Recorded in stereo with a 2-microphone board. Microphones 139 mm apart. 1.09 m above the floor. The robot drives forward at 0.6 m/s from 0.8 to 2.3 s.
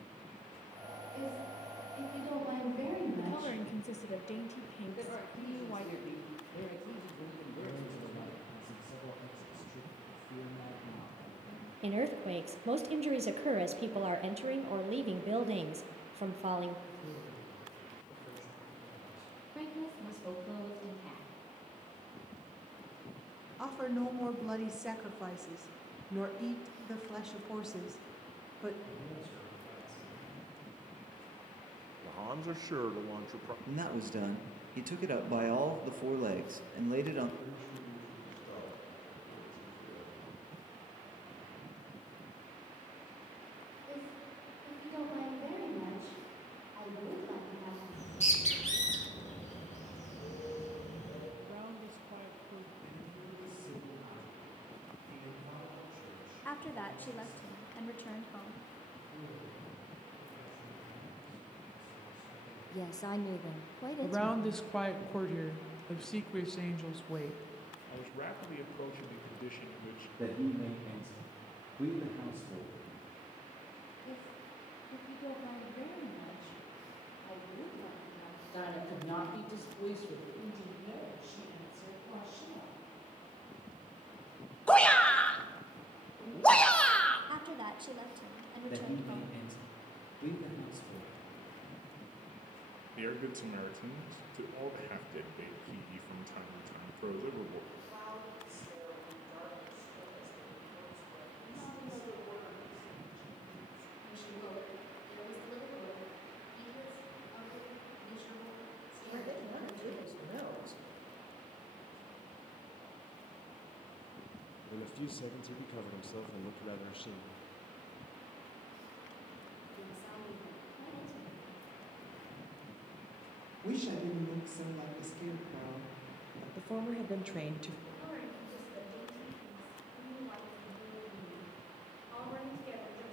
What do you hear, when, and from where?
1.1 s a woman speaking: 80° right, 6 m; by 4.2 s 75° right (ahead or behind), 6 m
3.2 s a woman speaking: 55° left (ahead or behind), 0.7 m
4.9 s a man speaking: 75° left (ahead or behind), 0.9 m
7.5 s a man speaking: 70° left (ahead or behind), 1.1 m
11.8 s a woman speaking: 50° right (ahead or behind), 0.7 m
16.9 s a man speaking: 25° left (ahead or behind), 3.5 m
19.6 s a woman speaking: 5° right (ahead or behind), 1.2 m
23.6 s a woman speaking: 5° right (ahead or behind), 1.0 m
28.8 s a man speaking: 5° left (ahead or behind), 1.9 m
32.0 s a man speaking: 25° right (ahead or behind), 0.5 m
33.7 s a man speaking: 75° right (ahead or behind), 0.7 m
37.4 s a man speaking: 70° left (ahead or behind), 3.5 m
43.9 s a woman speaking: 20° right (ahead or behind), 4.5 m
47.9 s a bird: 60° left (ahead or behind), 2.0 m
51.4 s a woman speaking: 70° right (ahead or behind), 1.1 m
52.8 s a man speaking: 85° right, 6 m
56.5 s a woman speaking: 15° left (ahead or behind), 0.6 m
59.0 s a man speaking: 85° right, 5.5 m
62.7 s a woman speaking: 25° left (ahead or behind), 0.6 m
64.0 s a woman speaking: 5° left (ahead or behind), 0.7 m
67.9 s a man speaking: 80° left, 1.0 m
70.2 s a man speaking: 15° right (ahead or behind), 1.2 m
74.0 s a woman speaking: 75° left (ahead or behind), 2.5 m
78.5 s a woman speaking: 45° left (ahead or behind), 3.5 m
80.3 s a woman speaking: 55° right (ahead or behind), 6.5 m
84.7 s a shout: 10° left (ahead or behind), 1.0 m
87.3 s a woman speaking: 35° right (ahead or behind), 0.9 m
88.7 s a man speaking: 75° left (ahead or behind), 1.9 m
93.0 s a man speaking: 75° right (ahead or behind), 0.9 m
97.7 s a woman speaking: 20° right (ahead or behind), 5 m
101.4 s a woman speaking: 35° left (ahead or behind), 2.5 m
104.0 s a woman speaking: 40° left (ahead or behind), 4 m
109.0 s a man speaking: 80° right, 1.3 m
114.7 s a man speaking: 40° left (ahead or behind), 0.6 m
119.7 s a woman speaking: 60° left (ahead or behind), 2.5 m
123.6 s a woman speaking: 65° right (ahead or behind), 2 m
126.5 s a woman speaking: 5° right (ahead or behind), 0.9 m
127.9 s a woman speaking: 5° right (ahead or behind), 4.5 m